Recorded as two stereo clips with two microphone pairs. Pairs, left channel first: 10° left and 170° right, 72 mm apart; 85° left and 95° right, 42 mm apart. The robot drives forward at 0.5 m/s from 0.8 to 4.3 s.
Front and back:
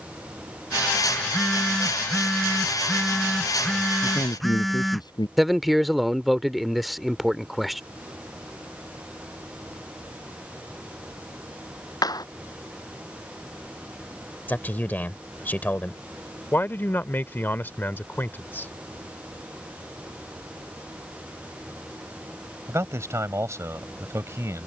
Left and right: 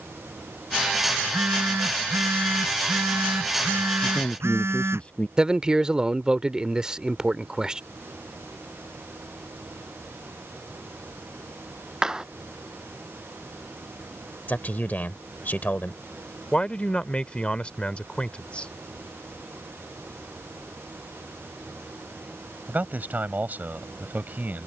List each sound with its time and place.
1.2 s a phone buzzing: 70° right; by 5.0 s 80° right
4.0 s a man speaking: 20° left
5.4 s a man speaking: 85° right
12.0 s a clap: 20° right
14.5 s a man speaking: 60° left
16.5 s a man speaking: 40° left
22.7 s a man speaking: 130° right